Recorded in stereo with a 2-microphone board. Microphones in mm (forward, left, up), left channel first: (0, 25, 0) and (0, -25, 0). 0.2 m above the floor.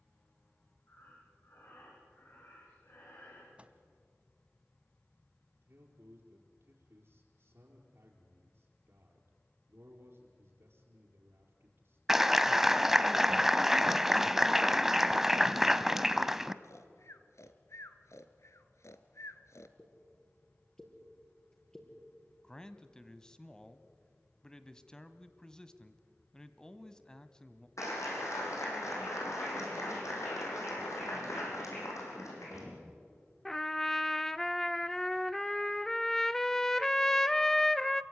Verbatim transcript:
Teal'c, the Tifus, son of Agnias, died, nor was it his destiny thereafter to see. Granted, it is small, but it is terribly persistent, and it always acts in one.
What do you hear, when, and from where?
0.9 s breathing: 60° left (ahead or behind), 8.5 m
3.6 s a microwave: 25° right (ahead or behind), 1.4 m
5.5 s a man speaking: 55° right (ahead or behind), 5 m
12.1 s a clap: 5° right (ahead or behind), 0.8 m
16.6 s snoring: 70° left (ahead or behind), 1.4 m
19.8 s a pop: 15° left (ahead or behind), 5 m
22.4 s a man speaking: 15° left (ahead or behind), 1.1 m
27.8 s a clap: 85° left, 7.5 m
33.5 s a trumpet: 10° left (ahead or behind), 0.5 m